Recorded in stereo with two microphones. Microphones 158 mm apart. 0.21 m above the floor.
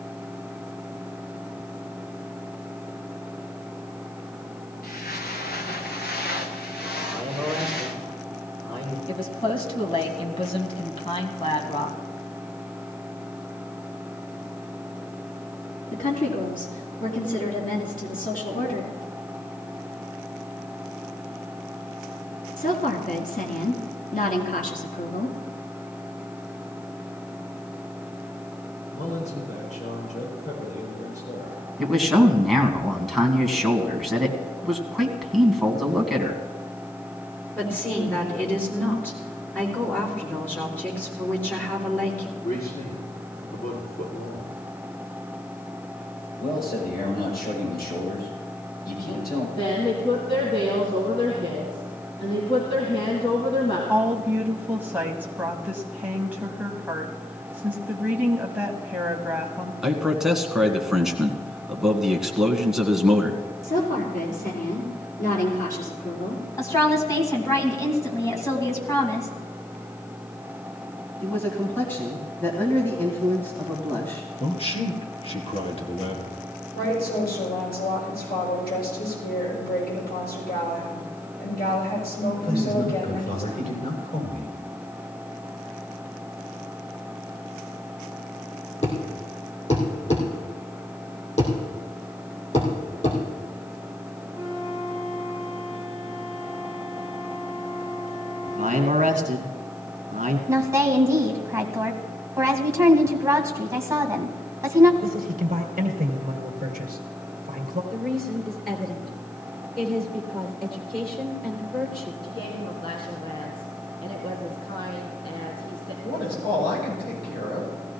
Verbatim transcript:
It was close to a lake embosomed in pine-clad rock. The country girls were considered a menace to the social order. So far good, said Anne, nodding cautious approval. Mullins and Beck shone Joe Pepperly in the Red Star. It was so narrow on Tanya's shoulders that it was quite painful to look at her. But seeing that it is not, I go after those objects for which I have a liking. Reasoning, a wooden foot long. Well, said the aeronaut, shrugging his shoulders. You can't tell. Then they put their veils over their heads, and they put their hands over their mouths. All beautiful sights brought this pang to her heart since the reading of that paragraph on... I protest, cried the Frenchman, above the explosions of his motor. So far good, said Anne, nodding cautious approval. Estralla's face had brightened instantly at Sylvia's promise. It was a complexion that, under the influence of a blush... Oh, she, she cried to the lad. Right so Sir Lancelot, his father, addressed his spear and brake it upon Sir Galahad, and Galahad smote him so again. Father, he did not call me. I am arrested. I... Not they, indeed, cried Thorpe, for as we turned into Broad Street, I saw them. Was he not... This is he can buy anything with money will purchase. Fine clothes. The reason is evident. It is because education and virtue... She gave him a flashing glance, and it was as kind as he said... What is all I can take care of?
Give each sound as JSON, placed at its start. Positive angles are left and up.
{"t": 4.8, "sound": "footsteps", "side_deg": 65, "distance_m": 1.6}
{"t": 7.0, "sound": "a man speaking", "side_deg": 25, "distance_m": 5.5}
{"t": 9.1, "sound": "a woman speaking", "side_deg": 35, "distance_m": 1.7}
{"t": 15.9, "sound": "a woman speaking", "side_deg": 55, "distance_m": 3.5}
{"t": 22.6, "sound": "a woman speaking", "side_deg": 55, "distance_m": 2.5}
{"t": 28.9, "sound": "a man speaking", "side_deg": 50, "distance_m": 6.0}
{"t": 31.8, "sound": "a man speaking", "side_deg": 0, "distance_m": 2.0}
{"t": 37.6, "sound": "a woman speaking", "side_deg": 10, "distance_m": 4.0}
{"t": 42.4, "sound": "a man speaking", "side_deg": 75, "distance_m": 8.0}
{"t": 46.4, "sound": "a man speaking", "side_deg": 75, "distance_m": 7.5}
{"t": 49.6, "sound": "a woman speaking", "side_deg": 35, "distance_m": 2.5}
{"t": 53.9, "sound": "a woman speaking", "side_deg": -10, "distance_m": 1.2}
{"t": 59.8, "sound": "a man speaking", "side_deg": -5, "distance_m": 1.8}
{"t": 63.6, "sound": "a woman speaking", "side_deg": 65, "distance_m": 5.0}
{"t": 66.6, "sound": "a woman speaking", "side_deg": 20, "distance_m": 1.9}
{"t": 71.2, "sound": "a man speaking", "side_deg": 15, "distance_m": 1.7}
{"t": 74.4, "sound": "a man speaking", "side_deg": 40, "distance_m": 2.5}
{"t": 76.8, "sound": "a woman speaking", "side_deg": 75, "distance_m": 8.0}
{"t": 82.4, "sound": "a man speaking", "side_deg": 60, "distance_m": 6.5}
{"t": 88.8, "sound": "a thud", "side_deg": 45, "distance_m": 3.5}
{"t": 94.3, "sound": "a flute", "side_deg": 40, "distance_m": 2.5}
{"t": 98.5, "sound": "a man speaking", "side_deg": -55, "distance_m": 2.0}
{"t": 100.5, "sound": "a woman speaking", "side_deg": -20, "distance_m": 1.6}
{"t": 105.0, "sound": "a man speaking", "side_deg": -55, "distance_m": 2.0}
{"t": 107.9, "sound": "a woman speaking", "side_deg": 0, "distance_m": 3.0}
{"t": 112.2, "sound": "a woman speaking", "side_deg": 30, "distance_m": 2.0}
{"t": 116.0, "sound": "a man speaking", "side_deg": 80, "distance_m": 8.0}